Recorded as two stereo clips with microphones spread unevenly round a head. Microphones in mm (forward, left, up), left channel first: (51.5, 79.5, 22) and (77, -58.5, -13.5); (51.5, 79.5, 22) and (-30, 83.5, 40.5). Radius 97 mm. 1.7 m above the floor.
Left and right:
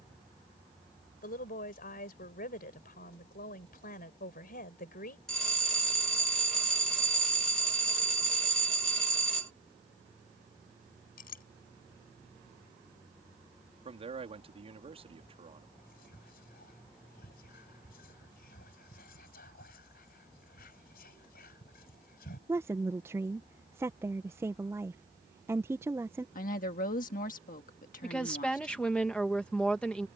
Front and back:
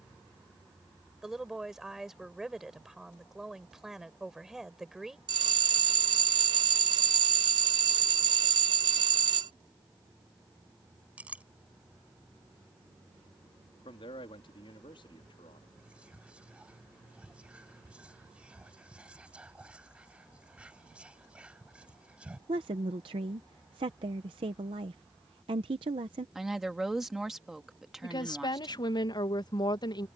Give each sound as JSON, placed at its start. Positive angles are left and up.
{"t": 1.2, "sound": "a woman speaking", "azimuth_deg": 95}
{"t": 5.3, "sound": "a bell", "azimuth_deg": -175}
{"t": 11.2, "sound": "a clink", "azimuth_deg": 110}
{"t": 13.8, "sound": "a man speaking", "azimuth_deg": -35}
{"t": 15.8, "sound": "whispering", "azimuth_deg": 105}
{"t": 22.5, "sound": "a woman speaking", "azimuth_deg": -160}
{"t": 26.4, "sound": "a woman speaking", "azimuth_deg": 95}
{"t": 28.0, "sound": "a woman speaking", "azimuth_deg": 20}